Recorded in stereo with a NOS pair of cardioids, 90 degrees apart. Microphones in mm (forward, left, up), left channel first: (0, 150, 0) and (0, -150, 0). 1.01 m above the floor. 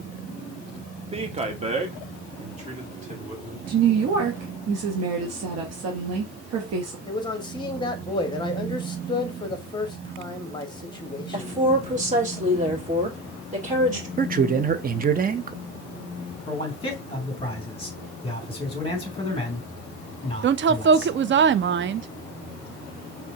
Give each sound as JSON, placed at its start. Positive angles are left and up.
{"t": 1.1, "sound": "a man speaking", "azimuth_deg": -20, "distance_m": 1.2}
{"t": 3.7, "sound": "a woman speaking", "azimuth_deg": -60, "distance_m": 1.2}
{"t": 7.1, "sound": "a man speaking", "azimuth_deg": 15, "distance_m": 1.5}
{"t": 11.3, "sound": "a woman speaking", "azimuth_deg": -25, "distance_m": 3.0}
{"t": 14.2, "sound": "a man speaking", "azimuth_deg": -30, "distance_m": 0.6}
{"t": 16.5, "sound": "a man speaking", "azimuth_deg": 20, "distance_m": 3.0}
{"t": 20.4, "sound": "a woman speaking", "azimuth_deg": -40, "distance_m": 0.5}